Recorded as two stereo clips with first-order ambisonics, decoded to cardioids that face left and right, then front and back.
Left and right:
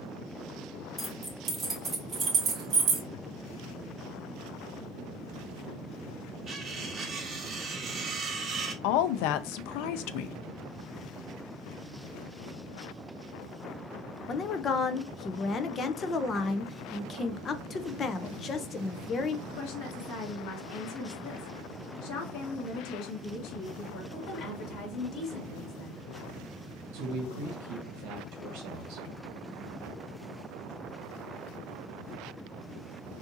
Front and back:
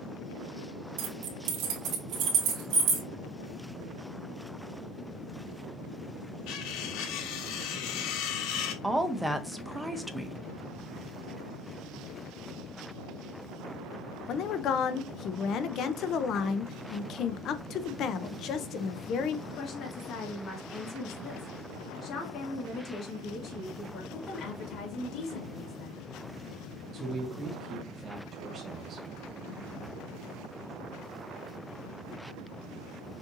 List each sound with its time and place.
1.0 s keys jangling: 170° left, 1.3 m; by 3.0 s 135° right, 2.0 m
6.5 s cutlery clinking: 25° right, 0.9 m
8.8 s a woman speaking: 95° left, 0.6 m
14.3 s a woman speaking: 35° left, 0.6 m
19.5 s a woman speaking: 55° left, 2.5 m
24.1 s a woman speaking: 45° left, 2.5 m
26.9 s a man speaking: 125° right, 1.6 m